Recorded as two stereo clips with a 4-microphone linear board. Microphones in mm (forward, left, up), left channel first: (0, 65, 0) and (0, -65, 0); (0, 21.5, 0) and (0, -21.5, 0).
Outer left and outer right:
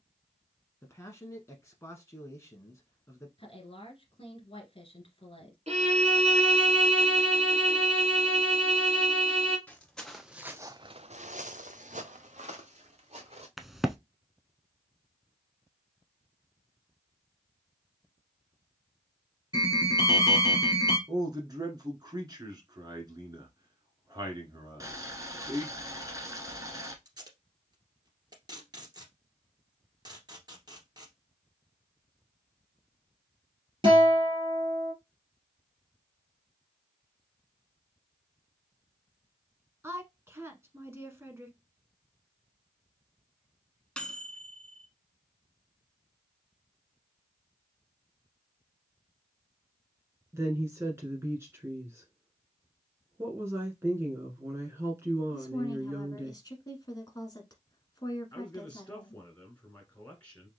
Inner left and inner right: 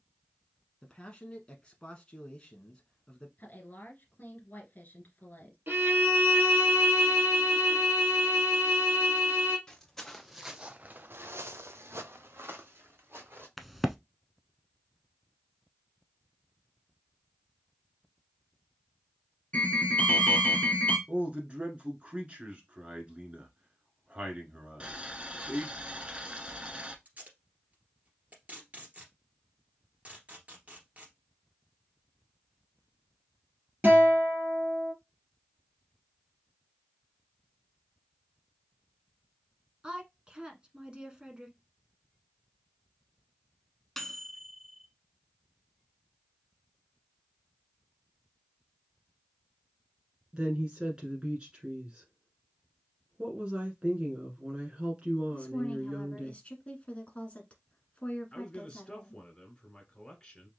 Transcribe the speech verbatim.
The passionate expostulations of the... Cut a large, cleaned whitefish into fillets. "Oh, the dreadful creatures!" cried Lena, hiding her eyes. They... I can't, my dear Frederick. Then he said to the beech trees, "What was I thinking of when I helped you on in your young days?" This warning, however, is strictly for the closet, for your private... I was going to stuff one of them for my collection.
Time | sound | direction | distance
0.8 | a man speaking | 20° left (ahead or behind) | 1.1 m
3.4 | a woman speaking | 45° left (ahead or behind) | 1.7 m
5.7 | a violin | 60° right (ahead or behind) | 2.5 m
9.7 | footsteps | 10° left (ahead or behind) | 1.3 m
13.6 | a crack | centre (ahead or behind) | 0.6 m
19.5 | an alarm | 30° left (ahead or behind) | 1.6 m
21.1 | a man speaking | 30° right (ahead or behind) | 1.6 m
24.8 | boiling | 25° right (ahead or behind) | 1.3 m
27.1 | tape being pulled | 35° right (ahead or behind) | 2.5 m
33.8 | a guitar | 40° right (ahead or behind) | 2.5 m
39.8 | a woman speaking | 20° right (ahead or behind) | 1.1 m
44.0 | a microwave | 10° left (ahead or behind) | 0.8 m
50.3 | a woman speaking | 20° right (ahead or behind) | 1.4 m
55.3 | a woman speaking | 30° left (ahead or behind) | 1.2 m
58.3 | a man speaking | 10° left (ahead or behind) | 1.9 m